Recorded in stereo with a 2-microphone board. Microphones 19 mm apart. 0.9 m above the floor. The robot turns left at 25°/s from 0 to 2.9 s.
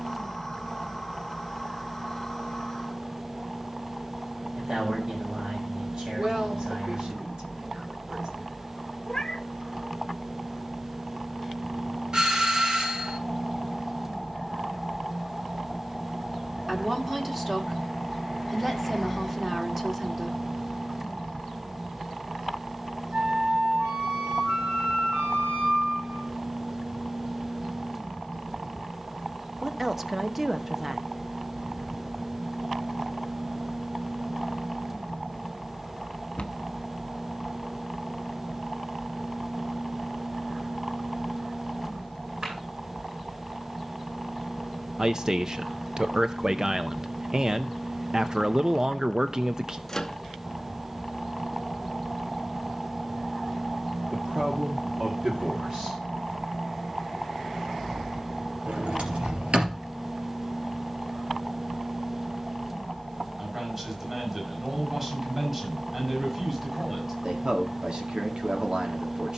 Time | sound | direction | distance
4.5 | a man speaking | 50° right (ahead or behind) | 6.5 m
6.2 | a woman speaking | 45° right (ahead or behind) | 3 m
9.1 | a cat meowing | 30° left (ahead or behind) | 0.8 m
12.1 | a doorbell | 40° right (ahead or behind) | 1.6 m
16.7 | a woman speaking | 10° right (ahead or behind) | 1.9 m
23.1 | a flute | 70° right (ahead or behind) | 4 m
29.6 | a woman speaking | 15° right (ahead or behind) | 0.9 m
36.4 | a cupboard door | 60° left (ahead or behind) | 0.8 m
42.4 | a clap | 45° right (ahead or behind) | 8.5 m
45.0 | a man speaking | 35° right (ahead or behind) | 0.6 m
49.9 | a microwave | 25° left (ahead or behind) | 0.8 m
54.1 | a man speaking | 40° right (ahead or behind) | 1.9 m
58.7 | a sliding door | 75° right (ahead or behind) | 3 m
63.4 | a man speaking | 15° right (ahead or behind) | 5.5 m
67.2 | a man speaking | 55° right (ahead or behind) | 2 m